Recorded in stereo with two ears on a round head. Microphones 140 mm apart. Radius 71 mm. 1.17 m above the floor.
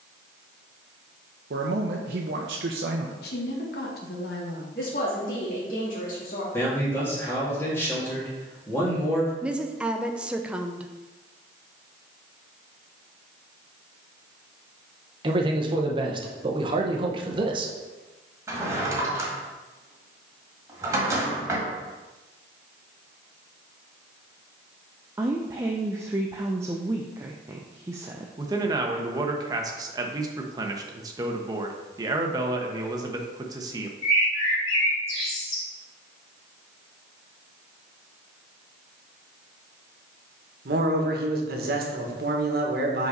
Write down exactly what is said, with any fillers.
For a moment he watched her silently. She never got to the Lila. This was indeed a dangerous resort. Family thus housed and sheltered, one more. Missus Abbott succumbed. Everything is for the best, but we hardly hoped for this. I'm paying you three pounds a week, I think, he said. Within an hour, the water casks at least replenished and stowed aboard, the Arabella and the Elizabeth put to sea. Moreover, he was possessed of a formula whereby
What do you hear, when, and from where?
1.5 s a man speaking: 75° right (ahead or behind), 0.7 m
3.2 s a woman speaking: 70° left (ahead or behind), 1.5 m
4.8 s a woman speaking: 55° left (ahead or behind), 2 m
6.5 s a man speaking: 15° left (ahead or behind), 2 m
9.4 s a woman speaking: 5° right (ahead or behind), 0.5 m
15.2 s a man speaking: 30° right (ahead or behind), 0.9 m
18.5 s a drawer: 20° right (ahead or behind), 1.6 m
25.2 s a woman speaking: 15° right (ahead or behind), 0.5 m
28.4 s a man speaking: 25° right (ahead or behind), 0.9 m
34.0 s a bird: 40° left (ahead or behind), 2.5 m
40.6 s a man speaking: 65° right (ahead or behind), 1.4 m